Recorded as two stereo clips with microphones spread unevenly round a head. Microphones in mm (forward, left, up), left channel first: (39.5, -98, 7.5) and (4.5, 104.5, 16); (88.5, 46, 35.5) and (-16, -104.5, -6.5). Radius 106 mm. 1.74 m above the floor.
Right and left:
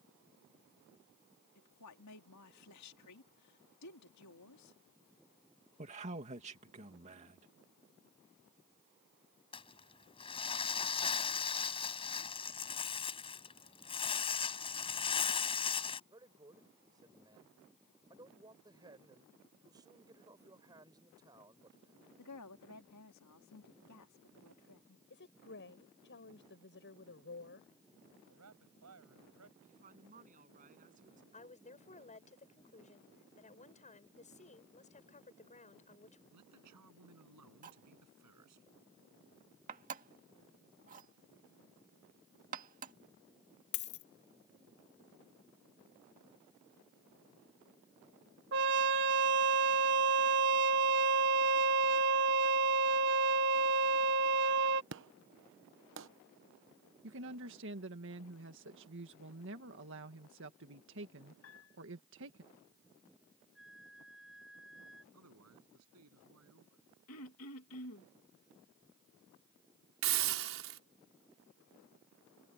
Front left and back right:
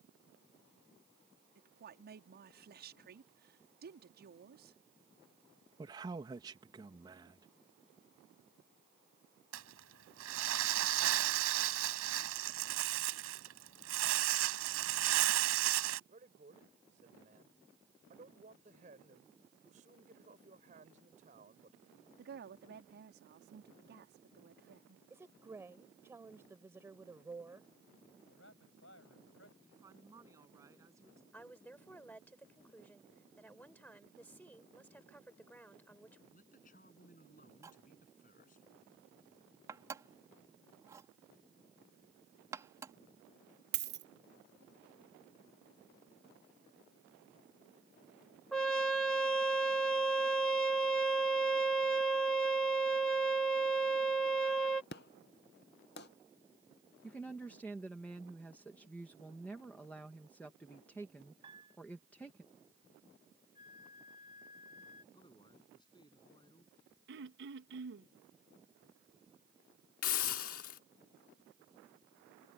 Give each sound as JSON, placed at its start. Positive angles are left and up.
{"t": 1.6, "sound": "a woman speaking", "azimuth_deg": -90}
{"t": 5.8, "sound": "a man speaking", "azimuth_deg": 160}
{"t": 9.5, "sound": "crumpling", "azimuth_deg": -145}
{"t": 16.1, "sound": "a man speaking", "azimuth_deg": 175}
{"t": 22.2, "sound": "a woman speaking", "azimuth_deg": -95}
{"t": 25.1, "sound": "a woman speaking", "azimuth_deg": -45}
{"t": 28.3, "sound": "a man speaking", "azimuth_deg": 90}
{"t": 29.6, "sound": "a woman speaking", "azimuth_deg": 155}
{"t": 31.3, "sound": "a woman speaking", "azimuth_deg": -25}
{"t": 36.3, "sound": "a man speaking", "azimuth_deg": 110}
{"t": 37.6, "sound": "cutlery clinking", "azimuth_deg": 150}
{"t": 43.7, "sound": "a dropped coin", "azimuth_deg": -100}
{"t": 48.5, "sound": "a trumpet", "azimuth_deg": 135}
{"t": 54.9, "sound": "an explosion", "azimuth_deg": 80}
{"t": 57.0, "sound": "a woman speaking", "azimuth_deg": 135}
{"t": 61.4, "sound": "a piano", "azimuth_deg": -60}
{"t": 63.5, "sound": "a flute", "azimuth_deg": 10}
{"t": 65.1, "sound": "a man speaking", "azimuth_deg": 125}
{"t": 67.1, "sound": "throat clearing", "azimuth_deg": -110}
{"t": 70.0, "sound": "a hiss", "azimuth_deg": 75}